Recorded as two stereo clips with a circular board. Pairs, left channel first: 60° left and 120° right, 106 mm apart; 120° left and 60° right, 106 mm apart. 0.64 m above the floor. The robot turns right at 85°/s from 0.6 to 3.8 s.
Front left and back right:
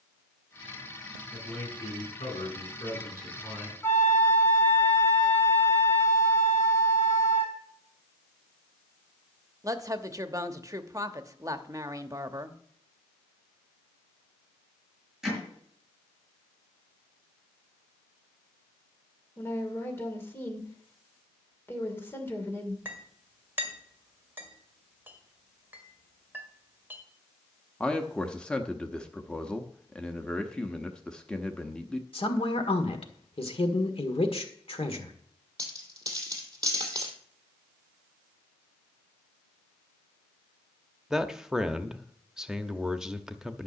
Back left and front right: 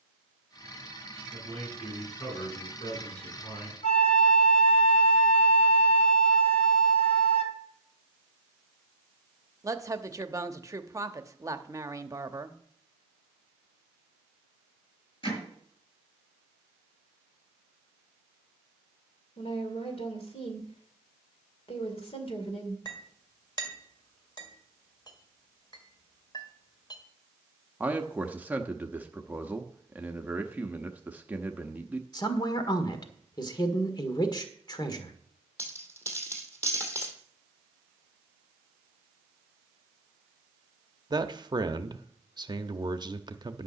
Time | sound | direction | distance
1.3 | a man speaking | 40° right | 7.5 m
3.8 | a flute | 125° left | 2 m
9.6 | a woman speaking | 90° right | 0.9 m
15.2 | hammering | 155° left | 7 m
19.4 | a woman speaking | 125° left | 2.5 m
22.9 | a clink | 170° left | 1.9 m
27.8 | a man speaking | 10° right | 0.8 m
32.1 | a woman speaking | 75° left | 1.6 m
35.6 | a dropped coin | 170° right | 2 m
41.1 | a man speaking | 35° right | 0.8 m